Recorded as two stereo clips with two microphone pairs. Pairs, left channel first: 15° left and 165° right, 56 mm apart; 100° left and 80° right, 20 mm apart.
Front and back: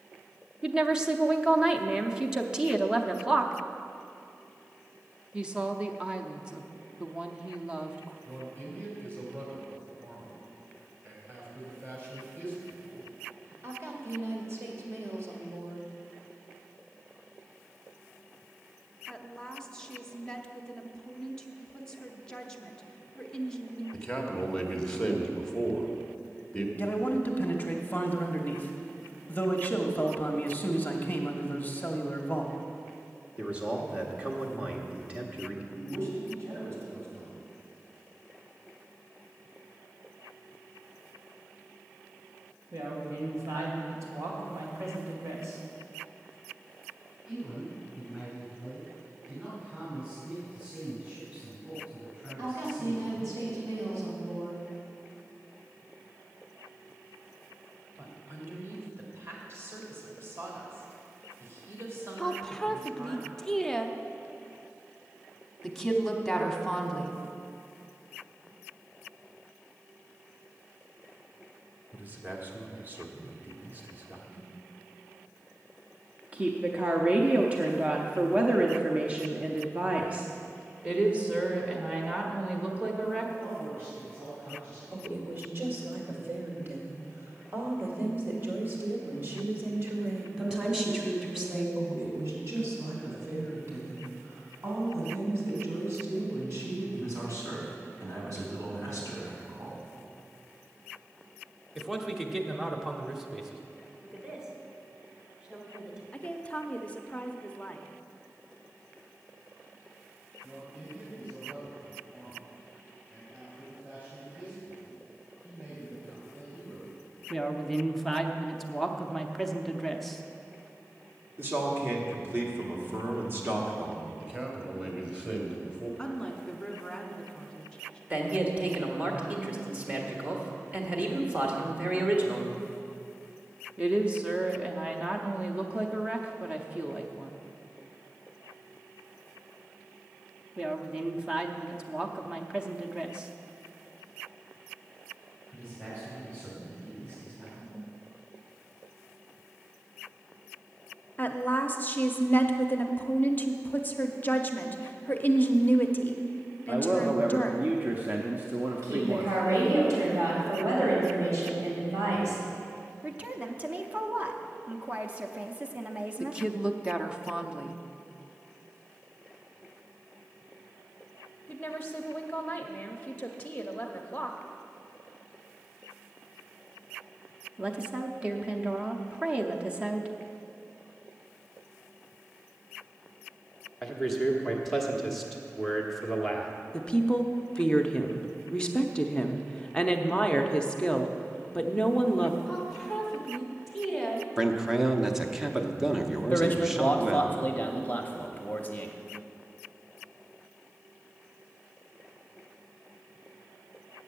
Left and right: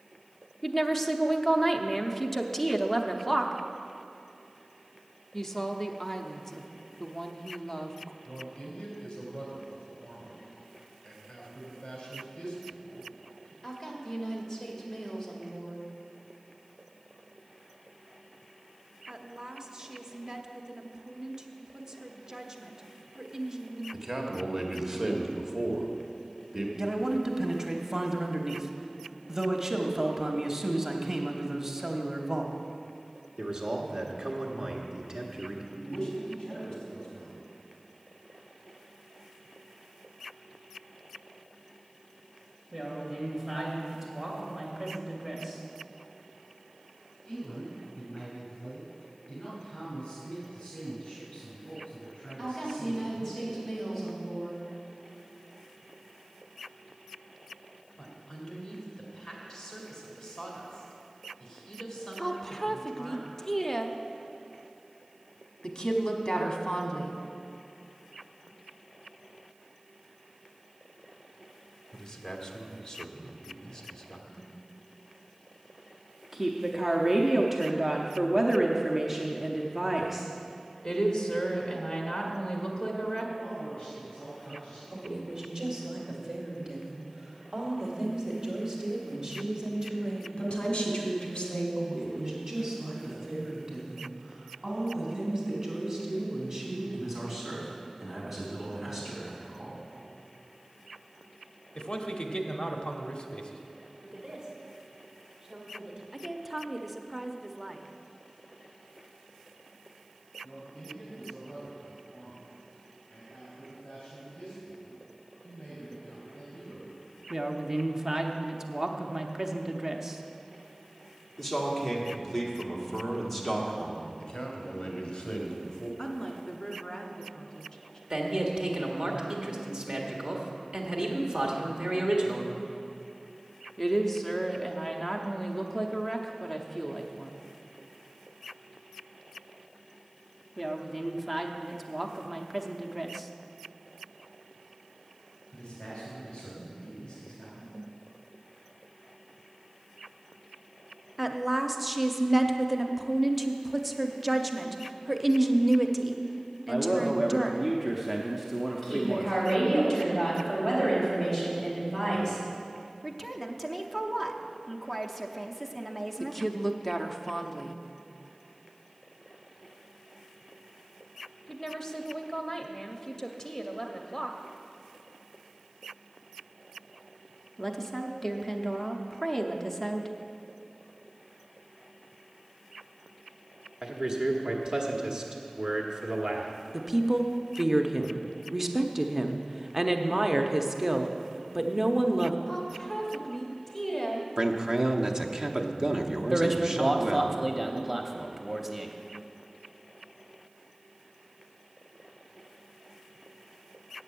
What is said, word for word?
You'd never sleep a wink all night, ma'am, if you took tea at eleven o'clock. He saw the eyelids of the one he loved. Don Indian is a brother of the army, and after the fashion of his people. I've got the United States mails on board. At last she is met with an opponent who puts her judgment, her ingenuity. The capital may be the same as before. It... Yet I wanted to penetrate farther underneath, though a chill fell upon me as soon as I came under those cellular vaults. He resolved that, come what might, the attempt to read. We are within five minutes' walk of my present address. England, it may be played, did not harm the sleep to send ships and ports of the trade. I've got the United States mails on board. But underneath the packed surface of the sawdust, the heat of sun. How perfectly dear! The kid looked at her fondly. It is absolutely certain that the East has gotten them. Keep the car radio turned on for weather information and advice. It is, sir, and I not only look like a wreck. Oh, it was just like a fairy tale. All the things that Joyce did when she was in Tulane. Sometimes she treated her say, oh, it was just like a fairy tale. All the things that Joyce did when she was our servant, and I was a little master at the call. If once we could get them out upon the roof spaces. Look at this. Show him the I gave Tommy the surprise of his life. Your Indian is a brother of the farm, and after the fashion of his people, he made it a hero. We are within five minutes' walk of my present address. This all came complete from a firm in Stockholm. The capital may be the same as before. Unlike the river and the cottage. Then he had taken a marked interest in Smerdjakov, and had even thought him very original. It is, sir, and I not only look like a wreck, but I feel like one. We are within five minutes' walk of my present address. It is absolutely certain that this is not. At last she is met with an opponent who puts her judgment, her ingenuity, and her endurance. I will, however, commute your sentence to one of three more. Keep the car radio turned on for weather information and advice. Return them to me for what? Inquired Sir Francis in amazement. The kid looked at her fondly. You'd never sleep a wink all night, ma'am, if you took tea at eleven o'clock. Let us out, dear Pandora. Pray let us out. I have reserved my pleasantest word for the lad. The people feared him, respected him, and admired his skill, but no one loved him. Friend Crayon, that's a capital gun of yours. The regiment walked thoughtfully down the platform towards the English.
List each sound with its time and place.
0.6 s a woman speaking: 155° left, 0.7 m
5.3 s a woman speaking: 145° left, 0.7 m
8.2 s a man speaking: 150° left, 3 m
13.6 s a woman speaking: 165° left, 1.8 m
19.1 s a woman speaking: 55° right, 0.8 m
23.9 s a man speaking: 50° right, 1.1 m
26.8 s a man speaking: 25° right, 1.0 m
33.4 s a man speaking: 105° right, 1.4 m
35.7 s a man speaking: 160° left, 4 m
42.7 s a woman speaking: 150° right, 3 m
47.2 s a man speaking: 130° left, 4 m
52.4 s a woman speaking: 175° right, 4 m
58.0 s a woman speaking: 160° left, 1.9 m
62.2 s a woman speaking: 95° left, 0.6 m
65.6 s a woman speaking: 105° left, 1.2 m
71.9 s a man speaking: 150° left, 1.4 m
76.3 s a woman speaking: 150° right, 0.7 m
80.8 s a woman speaking: 135° left, 1.5 m
83.4 s a man speaking: 155° left, 3.5 m
84.9 s a woman speaking: 125° right, 2.5 m
90.4 s a woman speaking: 125° left, 2.5 m
91.8 s a woman speaking: 135° right, 3.5 m
96.9 s a man speaking: 155° right, 4 m
101.8 s a man speaking: 115° left, 1.0 m
104.0 s a woman speaking: 95° right, 1.7 m
106.1 s a woman speaking: 5° left, 0.6 m
110.4 s a man speaking: 140° left, 3.5 m
117.3 s a woman speaking: 75° right, 0.7 m
121.4 s a man speaking: straight behind, 1.7 m
124.2 s a man speaking: 130° left, 2 m
126.0 s a woman speaking: 90° left, 1.2 m
128.1 s a man speaking: 105° right, 1.6 m
133.8 s a woman speaking: 170° left, 0.8 m
140.6 s a woman speaking: 175° right, 0.7 m
145.5 s a man speaking: 150° left, 3.5 m
151.2 s a woman speaking: 10° left, 0.6 m
156.7 s a man speaking: 165° right, 0.7 m
158.8 s a woman speaking: straight behind, 4 m
163.0 s a woman speaking: 175° right, 0.8 m
166.2 s a woman speaking: 165° left, 0.6 m
171.5 s a woman speaking: 65° left, 0.7 m
177.6 s a woman speaking: 155° left, 0.8 m
183.8 s a man speaking: 75° right, 1.3 m
186.7 s a woman speaking: 30° right, 0.6 m
192.5 s a woman speaking: 110° left, 1.0 m
194.4 s a man speaking: 95° right, 0.7 m
196.3 s a man speaking: 5° right, 0.9 m